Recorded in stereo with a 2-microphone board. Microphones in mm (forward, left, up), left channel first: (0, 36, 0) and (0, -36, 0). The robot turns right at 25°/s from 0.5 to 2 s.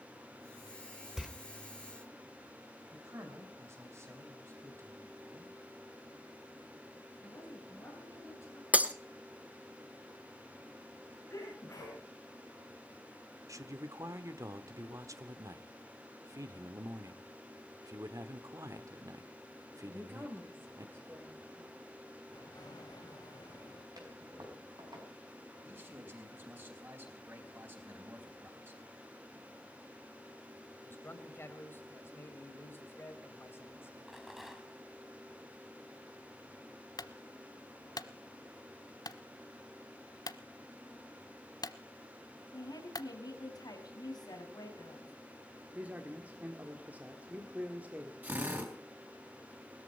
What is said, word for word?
kernel is on cellular speaker. Should you require your dog to be watchful at night, feed him in the morning. If you would have him quiet at night, feed him late. These two examples must suffice as great classes of metamorphic products. This drunken cataroo has made me lose the thread of my sentence. These arguments, and others besides, you clearly stated.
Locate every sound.
1.2 s a door slam: 5° right (ahead or behind), 1.2 m
2.9 s a man speaking: 40° right (ahead or behind), 4 m
7.2 s a woman speaking: 25° left (ahead or behind), 7.5 m
8.7 s breaking glass: 20° right (ahead or behind), 0.7 m
11.3 s a sneeze: 40° left (ahead or behind), 5 m
13.5 s a man speaking: 50° right (ahead or behind), 1.2 m
19.9 s a woman speaking: 30° right (ahead or behind), 2 m
22.3 s an explosion: 70° left (ahead or behind), 3 m
24.0 s a toilet flushing: 65° right (ahead or behind), 5.5 m
25.6 s a man speaking: 30° right (ahead or behind), 4 m
30.9 s a man speaking: 30° left (ahead or behind), 3 m
34.1 s a rattle: 5° right (ahead or behind), 3.5 m
37.0 s a clunk: 60° left (ahead or behind), 0.7 m
42.5 s a woman speaking: 65° left (ahead or behind), 4.5 m
45.7 s a man speaking: 20° right (ahead or behind), 1.5 m
48.2 s a drill: 25° right (ahead or behind), 4 m